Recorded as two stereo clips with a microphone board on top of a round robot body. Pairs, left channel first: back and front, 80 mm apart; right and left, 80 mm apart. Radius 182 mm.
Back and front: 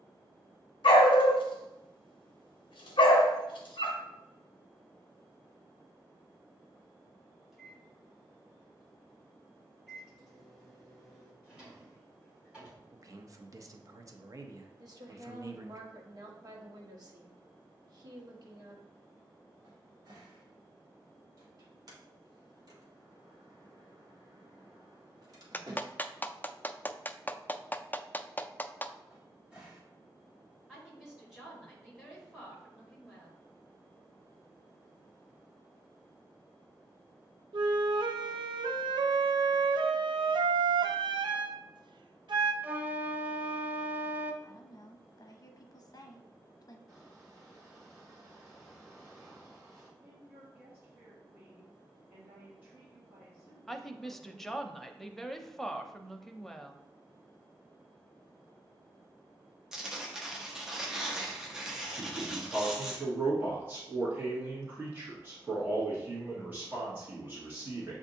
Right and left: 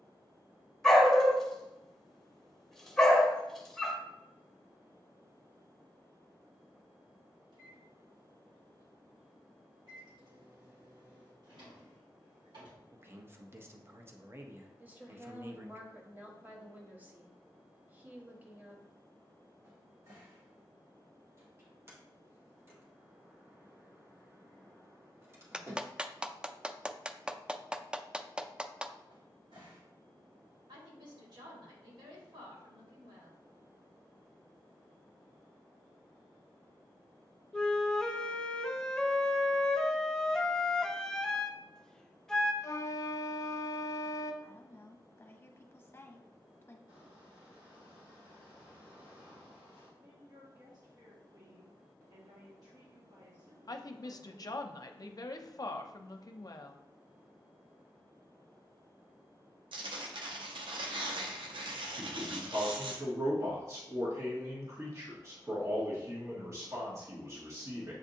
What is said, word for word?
Came from distant parts of Arabia. Mister And Hale from neighboring... and Margaret knelt by the window seat. He looking up. I think Mister John Knightley very far from looking well. I think Mister John Knightley very far from looking well. He could be talking to robots or alien creatures for all the human response he was receiving.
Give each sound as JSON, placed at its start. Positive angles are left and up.
{"t": 0.8, "sound": "a dog barking", "azimuth_deg": -175, "distance_m": 0.5}
{"t": 7.5, "sound": "a microwave", "azimuth_deg": 90, "distance_m": 1.9}
{"t": 11.4, "sound": "a drawer", "azimuth_deg": 75, "distance_m": 2.0}
{"t": 12.9, "sound": "a man speaking", "azimuth_deg": 35, "distance_m": 0.7}
{"t": 14.8, "sound": "a woman speaking", "azimuth_deg": 25, "distance_m": 1.3}
{"t": 19.6, "sound": "a cupboard door", "azimuth_deg": 35, "distance_m": 1.3}
{"t": 21.9, "sound": "a sliding door", "azimuth_deg": 35, "distance_m": 1.2}
{"t": 25.5, "sound": "a clap", "azimuth_deg": 150, "distance_m": 0.5}
{"t": 29.1, "sound": "a cupboard door", "azimuth_deg": 75, "distance_m": 1.3}
{"t": 30.7, "sound": "a woman speaking", "azimuth_deg": 85, "distance_m": 2.5}
{"t": 37.5, "sound": "a flute", "azimuth_deg": -5, "distance_m": 0.5}
{"t": 42.6, "sound": "a flute", "azimuth_deg": -60, "distance_m": 0.7}
{"t": 44.4, "sound": "a woman speaking", "azimuth_deg": -145, "distance_m": 0.8}
{"t": 46.9, "sound": "a squeak", "azimuth_deg": 85, "distance_m": 2.0}
{"t": 50.0, "sound": "a woman speaking", "azimuth_deg": 65, "distance_m": 1.5}
{"t": 53.7, "sound": "a woman speaking", "azimuth_deg": -95, "distance_m": 0.6}
{"t": 59.7, "sound": "tearing paper", "azimuth_deg": 85, "distance_m": 0.6}
{"t": 62.0, "sound": "a man speaking", "azimuth_deg": 55, "distance_m": 1.6}